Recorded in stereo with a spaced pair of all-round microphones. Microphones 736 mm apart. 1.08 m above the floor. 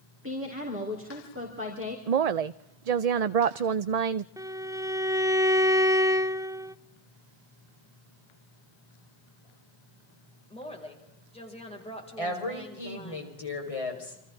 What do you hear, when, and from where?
0.2 s a woman speaking: 15° right (ahead or behind), 4 m
2.1 s a woman speaking: 60° right (ahead or behind), 0.6 m
4.4 s a violin: 5° right (ahead or behind), 0.5 m
10.5 s a woman speaking: 10° left (ahead or behind), 6 m
12.2 s a woman speaking: 45° left (ahead or behind), 5 m